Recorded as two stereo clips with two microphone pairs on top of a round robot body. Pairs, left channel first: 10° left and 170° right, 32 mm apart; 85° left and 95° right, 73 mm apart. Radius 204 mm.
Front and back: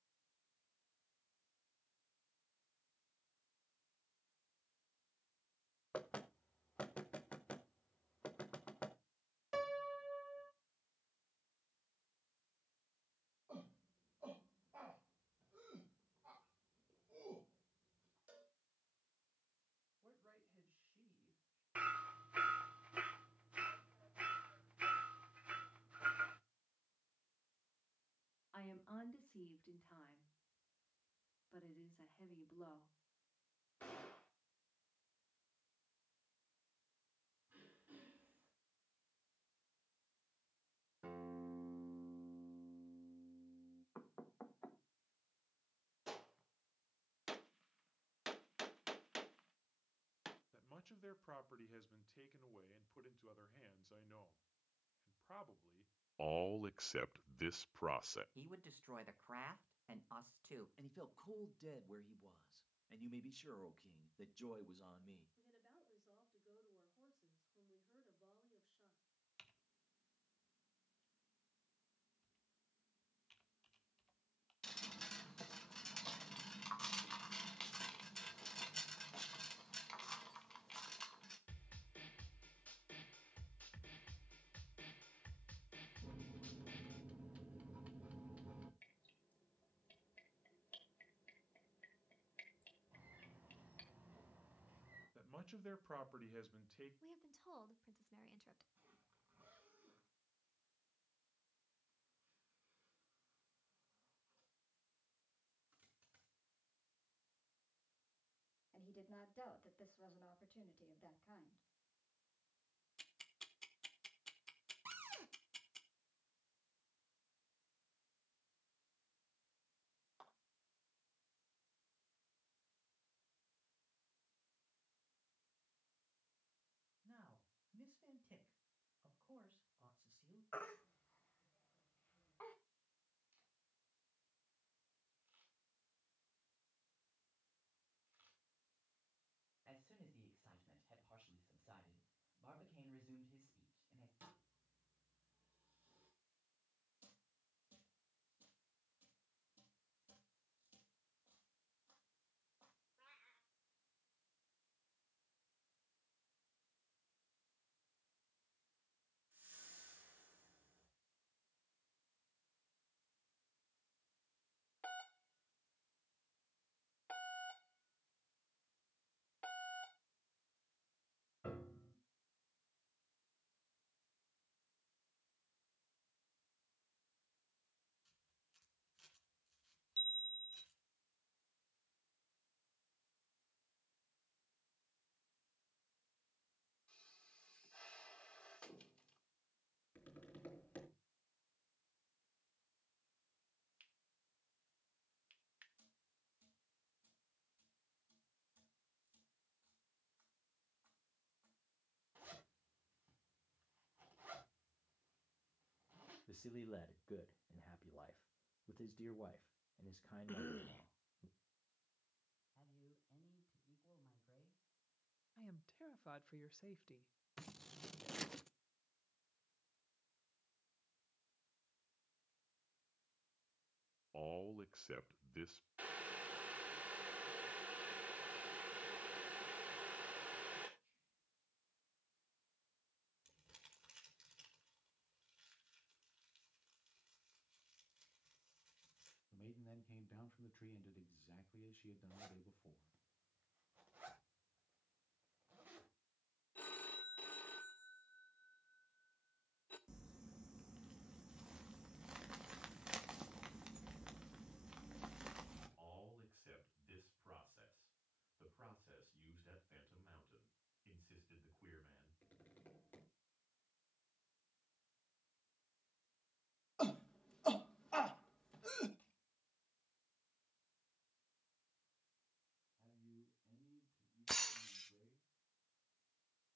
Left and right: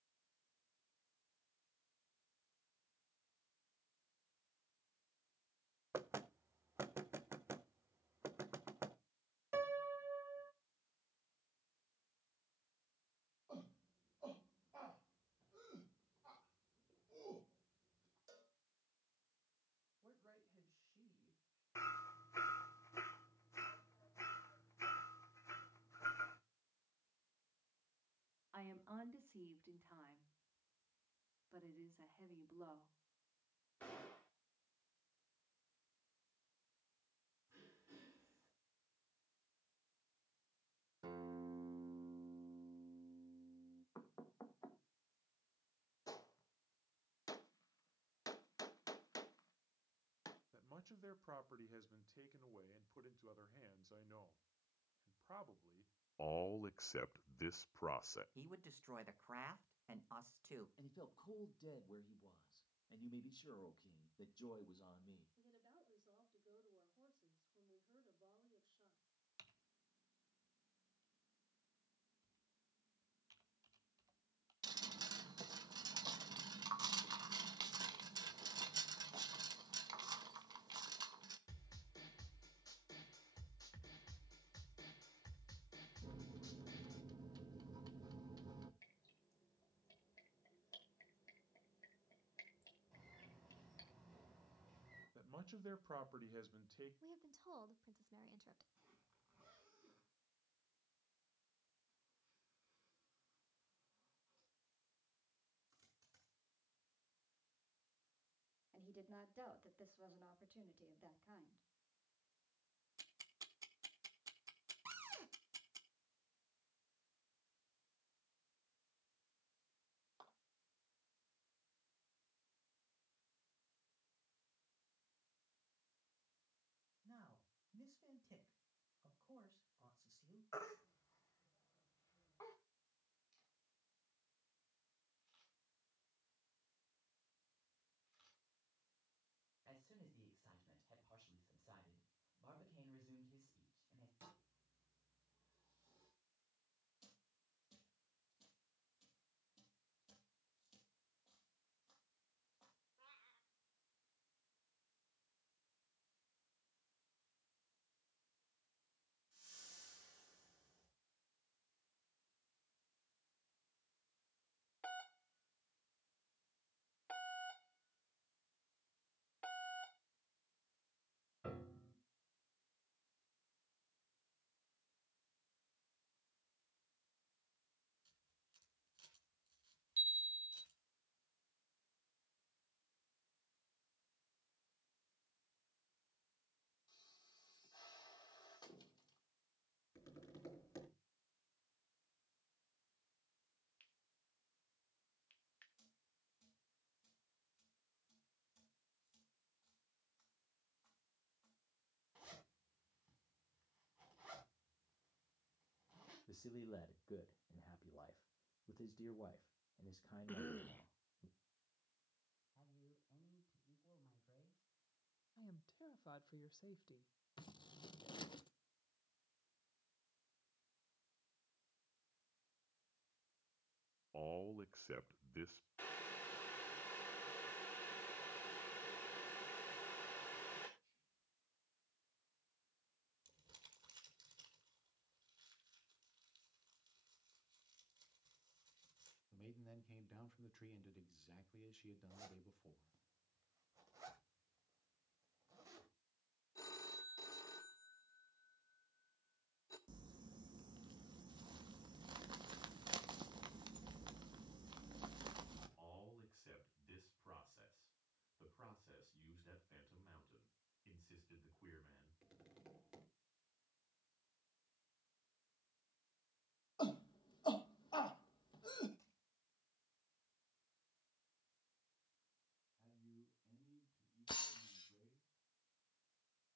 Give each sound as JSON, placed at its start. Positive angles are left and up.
{"t": 5.9, "sound": "knocking", "azimuth_deg": -40, "distance_m": 1.0}
{"t": 9.5, "sound": "a piano", "azimuth_deg": -105, "distance_m": 0.8}
{"t": 13.5, "sound": "a shout", "azimuth_deg": -165, "distance_m": 5.5}
{"t": 18.3, "sound": "a cowbell", "azimuth_deg": -135, "distance_m": 2.0}
{"t": 20.0, "sound": "a woman speaking", "azimuth_deg": -145, "distance_m": 5.5}
{"t": 21.8, "sound": "hammering", "azimuth_deg": 135, "distance_m": 0.6}
{"t": 28.5, "sound": "a woman speaking", "azimuth_deg": -35, "distance_m": 3.0}
{"t": 33.8, "sound": "a gunshot", "azimuth_deg": 25, "distance_m": 0.6}
{"t": 37.5, "sound": "throat clearing", "azimuth_deg": -155, "distance_m": 9.5}
{"t": 41.0, "sound": "a guitar", "azimuth_deg": -125, "distance_m": 0.7}
{"t": 44.0, "sound": "knocking", "azimuth_deg": 40, "distance_m": 1.5}
{"t": 46.1, "sound": "a gunshot", "azimuth_deg": 110, "distance_m": 0.9}
{"t": 50.5, "sound": "a man speaking", "azimuth_deg": -75, "distance_m": 1.4}
{"t": 56.2, "sound": "a man speaking", "azimuth_deg": 110, "distance_m": 0.6}
{"t": 58.4, "sound": "a man speaking", "azimuth_deg": -155, "distance_m": 1.2}
{"t": 60.8, "sound": "a man speaking", "azimuth_deg": 90, "distance_m": 1.7}
{"t": 65.4, "sound": "a woman speaking", "azimuth_deg": -90, "distance_m": 3.5}
{"t": 69.4, "sound": "typing on a keyboard", "azimuth_deg": -70, "distance_m": 1.7}
{"t": 74.6, "sound": "dripping", "azimuth_deg": -65, "distance_m": 0.9}
{"t": 81.5, "sound": "a snare drum", "azimuth_deg": 45, "distance_m": 2.5}
{"t": 86.0, "sound": "a microwave", "azimuth_deg": -125, "distance_m": 1.1}
{"t": 88.8, "sound": "dripping", "azimuth_deg": 40, "distance_m": 3.0}
{"t": 92.9, "sound": "a bird", "azimuth_deg": 175, "distance_m": 8.0}
{"t": 95.2, "sound": "a man speaking", "azimuth_deg": -100, "distance_m": 1.6}
{"t": 97.0, "sound": "a woman speaking", "azimuth_deg": -80, "distance_m": 1.2}
{"t": 98.8, "sound": "a zipper", "azimuth_deg": -165, "distance_m": 7.5}
{"t": 105.7, "sound": "a dropped coin", "azimuth_deg": -140, "distance_m": 6.5}
{"t": 108.7, "sound": "a woman speaking", "azimuth_deg": -30, "distance_m": 3.0}
{"t": 113.0, "sound": "ticking", "azimuth_deg": -70, "distance_m": 1.4}
{"t": 114.8, "sound": "a cupboard door", "azimuth_deg": -160, "distance_m": 0.9}
{"t": 120.2, "sound": "a clap", "azimuth_deg": -105, "distance_m": 3.5}
{"t": 127.0, "sound": "a man speaking", "azimuth_deg": -145, "distance_m": 5.5}
{"t": 130.5, "sound": "a baby crying", "azimuth_deg": 35, "distance_m": 2.5}
{"t": 133.3, "sound": "a camera shutter", "azimuth_deg": 180, "distance_m": 8.5}
{"t": 139.7, "sound": "a man speaking", "azimuth_deg": -150, "distance_m": 5.5}
{"t": 144.2, "sound": "a thud", "azimuth_deg": -160, "distance_m": 7.0}
{"t": 147.0, "sound": "a dropped coin", "azimuth_deg": 180, "distance_m": 5.0}
{"t": 153.0, "sound": "a cat meowing", "azimuth_deg": -110, "distance_m": 0.8}
{"t": 159.3, "sound": "a whoosh", "azimuth_deg": -170, "distance_m": 9.5}
{"t": 164.8, "sound": "a doorbell", "azimuth_deg": 15, "distance_m": 0.9}
{"t": 171.4, "sound": "a piano", "azimuth_deg": 10, "distance_m": 0.9}
{"t": 178.1, "sound": "a camera shutter", "azimuth_deg": -85, "distance_m": 2.5}
{"t": 180.0, "sound": "a chime", "azimuth_deg": -30, "distance_m": 0.8}
{"t": 186.9, "sound": "a pop", "azimuth_deg": 65, "distance_m": 2.5}
{"t": 189.9, "sound": "tapping", "azimuth_deg": 35, "distance_m": 3.5}
{"t": 193.8, "sound": "cutlery clinking", "azimuth_deg": 155, "distance_m": 1.1}
{"t": 195.8, "sound": "a dropped coin", "azimuth_deg": 180, "distance_m": 6.0}
{"t": 202.2, "sound": "a zipper", "azimuth_deg": -170, "distance_m": 5.5}
{"t": 206.3, "sound": "a man speaking", "azimuth_deg": 45, "distance_m": 1.0}
{"t": 210.3, "sound": "a cough", "azimuth_deg": 15, "distance_m": 0.7}
{"t": 212.6, "sound": "a man speaking", "azimuth_deg": 50, "distance_m": 3.5}
{"t": 215.4, "sound": "a woman speaking", "azimuth_deg": 70, "distance_m": 0.8}
{"t": 217.4, "sound": "scissors", "azimuth_deg": 90, "distance_m": 0.6}
{"t": 224.1, "sound": "a man speaking", "azimuth_deg": -125, "distance_m": 0.7}
{"t": 225.8, "sound": "boiling", "azimuth_deg": 150, "distance_m": 3.0}
{"t": 230.8, "sound": "whispering", "azimuth_deg": -145, "distance_m": 7.0}
{"t": 233.2, "sound": "crumpling", "azimuth_deg": -105, "distance_m": 4.0}
{"t": 239.3, "sound": "a man speaking", "azimuth_deg": -10, "distance_m": 3.0}
{"t": 242.1, "sound": "a zipper", "azimuth_deg": -145, "distance_m": 1.9}
{"t": 246.6, "sound": "a phone ringing", "azimuth_deg": 40, "distance_m": 0.8}
{"t": 249.9, "sound": "crumpling", "azimuth_deg": -105, "distance_m": 1.2}
{"t": 255.8, "sound": "a man speaking", "azimuth_deg": -160, "distance_m": 8.0}
{"t": 262.2, "sound": "tapping", "azimuth_deg": -20, "distance_m": 4.0}
{"t": 266.8, "sound": "a shout", "azimuth_deg": 75, "distance_m": 1.7}
{"t": 269.0, "sound": "crushing", "azimuth_deg": 35, "distance_m": 4.0}
{"t": 272.8, "sound": "a man speaking", "azimuth_deg": -175, "distance_m": 8.5}
{"t": 274.3, "sound": "breaking glass", "azimuth_deg": 90, "distance_m": 0.5}